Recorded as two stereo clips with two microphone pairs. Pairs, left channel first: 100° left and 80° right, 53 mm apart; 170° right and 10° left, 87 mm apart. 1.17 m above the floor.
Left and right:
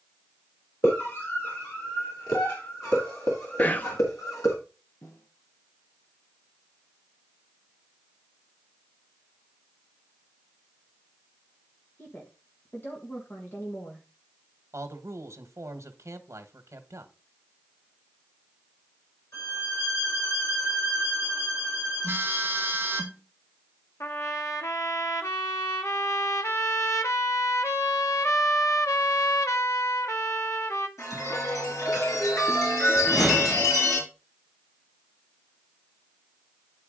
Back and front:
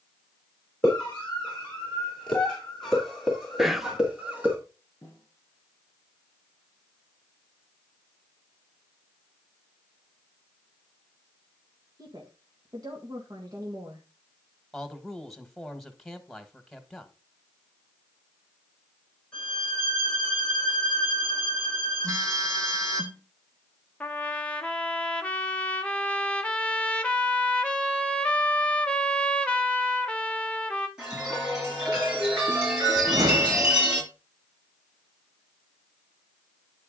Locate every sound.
0.8 s a scream: 115° left, 3.5 m; by 4.6 s 75° left, 1.7 m
3.6 s whispering: 90° left, 0.7 m
5.0 s a snare drum: 125° left, 6 m
12.0 s a woman speaking: 50° left, 1.6 m
14.7 s a man speaking: 85° right, 1.1 m
19.3 s a violin: 110° left, 5 m
22.0 s a phone buzzing: 35° right, 1.0 m
24.0 s a trumpet: 110° left, 1.0 m
31.0 s a chime: 90° left, 5 m
33.0 s a whoosh: 10° left, 0.8 m